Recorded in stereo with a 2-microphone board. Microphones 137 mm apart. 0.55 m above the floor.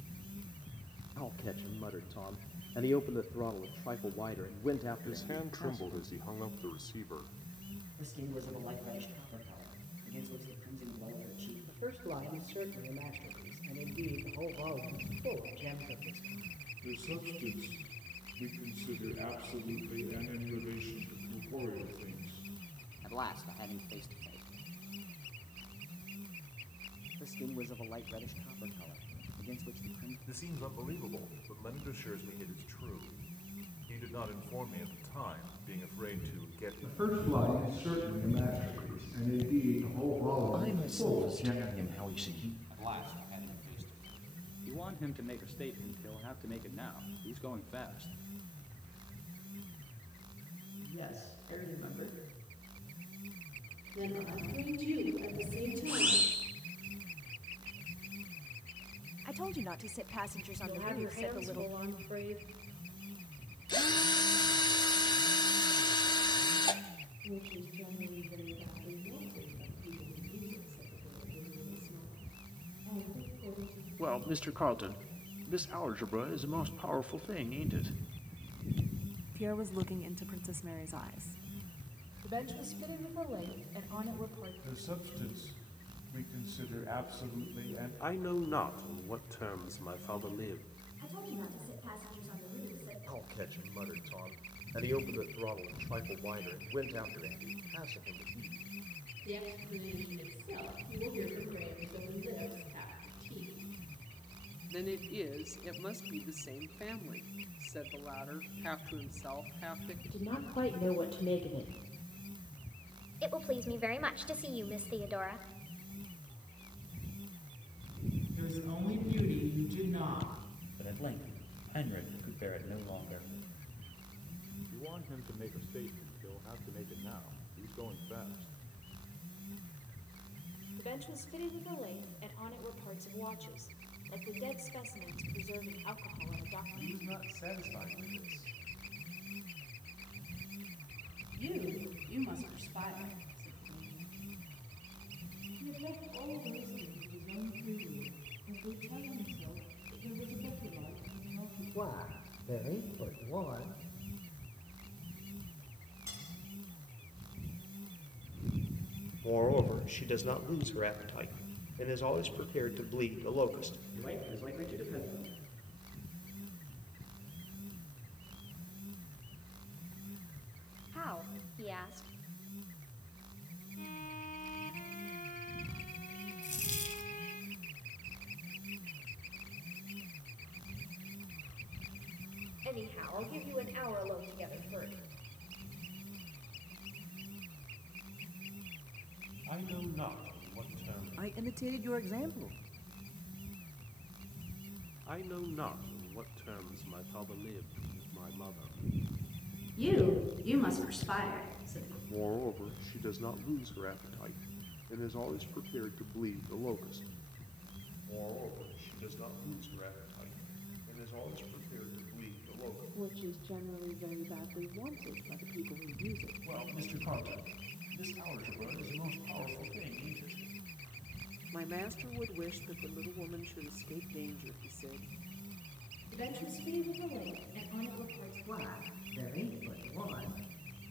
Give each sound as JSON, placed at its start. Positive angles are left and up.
{"t": 1.2, "sound": "a man speaking", "side_deg": 30, "distance_m": 0.8}
{"t": 5.0, "sound": "a man speaking", "side_deg": 30, "distance_m": 1.0}
{"t": 8.0, "sound": "a man speaking", "side_deg": -60, "distance_m": 4.5}
{"t": 11.7, "sound": "a man speaking", "side_deg": -60, "distance_m": 1.9}
{"t": 16.8, "sound": "a man speaking", "side_deg": -80, "distance_m": 7.0}
{"t": 23.0, "sound": "a man speaking", "side_deg": 30, "distance_m": 1.3}
{"t": 27.2, "sound": "a man speaking", "side_deg": 25, "distance_m": 0.8}
{"t": 30.3, "sound": "a man speaking", "side_deg": 20, "distance_m": 2.0}
{"t": 36.8, "sound": "a man speaking", "side_deg": -20, "distance_m": 6.5}
{"t": 40.5, "sound": "a man speaking", "side_deg": -5, "distance_m": 3.0}
{"t": 42.7, "sound": "a man speaking", "side_deg": -55, "distance_m": 4.5}
{"t": 44.7, "sound": "a man speaking", "side_deg": 5, "distance_m": 1.2}
{"t": 50.8, "sound": "a man speaking", "side_deg": 50, "distance_m": 5.5}
{"t": 54.0, "sound": "a woman speaking", "side_deg": -75, "distance_m": 10.0}
{"t": 55.9, "sound": "a siren", "side_deg": -10, "distance_m": 7.0}
{"t": 59.2, "sound": "a woman speaking", "side_deg": -5, "distance_m": 0.6}
{"t": 60.7, "sound": "a woman speaking", "side_deg": -65, "distance_m": 2.5}
{"t": 63.7, "sound": "a drill", "side_deg": 30, "distance_m": 1.2}
{"t": 67.2, "sound": "a woman speaking", "side_deg": -40, "distance_m": 8.5}
{"t": 74.0, "sound": "a man speaking", "side_deg": -10, "distance_m": 1.1}
{"t": 79.3, "sound": "a woman speaking", "side_deg": -15, "distance_m": 0.7}
{"t": 82.2, "sound": "a woman speaking", "side_deg": -30, "distance_m": 3.0}
{"t": 84.6, "sound": "a man speaking", "side_deg": -25, "distance_m": 3.5}
{"t": 88.0, "sound": "a man speaking", "side_deg": 20, "distance_m": 1.4}
{"t": 91.0, "sound": "a woman speaking", "side_deg": -35, "distance_m": 6.5}
{"t": 93.1, "sound": "a man speaking", "side_deg": -30, "distance_m": 1.7}
{"t": 99.2, "sound": "a woman speaking", "side_deg": -70, "distance_m": 9.5}
{"t": 104.7, "sound": "a woman speaking", "side_deg": -5, "distance_m": 1.4}
{"t": 110.0, "sound": "a woman speaking", "side_deg": 45, "distance_m": 2.0}
{"t": 113.2, "sound": "a woman speaking", "side_deg": -10, "distance_m": 1.7}
{"t": 118.4, "sound": "a woman speaking", "side_deg": -70, "distance_m": 9.5}
{"t": 120.8, "sound": "a man speaking", "side_deg": 70, "distance_m": 2.5}
{"t": 124.7, "sound": "a man speaking", "side_deg": -5, "distance_m": 1.2}
{"t": 130.8, "sound": "a woman speaking", "side_deg": 55, "distance_m": 2.5}
{"t": 136.7, "sound": "a man speaking", "side_deg": 25, "distance_m": 3.0}
{"t": 141.4, "sound": "a woman speaking", "side_deg": -75, "distance_m": 4.5}
{"t": 145.6, "sound": "a woman speaking", "side_deg": -60, "distance_m": 4.5}
{"t": 151.7, "sound": "a man speaking", "side_deg": 35, "distance_m": 2.0}
{"t": 156.1, "sound": "cutlery clinking", "side_deg": -20, "distance_m": 9.0}
{"t": 159.2, "sound": "a man speaking", "side_deg": 65, "distance_m": 1.8}
{"t": 163.9, "sound": "a man speaking", "side_deg": 5, "distance_m": 7.5}
{"t": 170.9, "sound": "a woman speaking", "side_deg": 0, "distance_m": 1.5}
{"t": 173.8, "sound": "a violin", "side_deg": 80, "distance_m": 1.2}
{"t": 176.4, "sound": "a dropped coin", "side_deg": 65, "distance_m": 1.6}
{"t": 182.7, "sound": "a woman speaking", "side_deg": -65, "distance_m": 2.5}
{"t": 189.5, "sound": "a man speaking", "side_deg": -60, "distance_m": 3.5}
{"t": 191.2, "sound": "a man speaking", "side_deg": -20, "distance_m": 0.8}
{"t": 195.1, "sound": "a man speaking", "side_deg": -5, "distance_m": 1.0}
{"t": 199.8, "sound": "a woman speaking", "side_deg": 0, "distance_m": 8.0}
{"t": 202.1, "sound": "a man speaking", "side_deg": 30, "distance_m": 0.8}
{"t": 208.1, "sound": "a man speaking", "side_deg": 60, "distance_m": 3.5}
{"t": 212.9, "sound": "a woman speaking", "side_deg": -35, "distance_m": 1.2}
{"t": 216.4, "sound": "a man speaking", "side_deg": -65, "distance_m": 4.0}
{"t": 221.5, "sound": "a woman speaking", "side_deg": -15, "distance_m": 1.2}
{"t": 226.1, "sound": "a woman speaking", "side_deg": 75, "distance_m": 8.0}
{"t": 228.5, "sound": "a man speaking", "side_deg": 20, "distance_m": 7.0}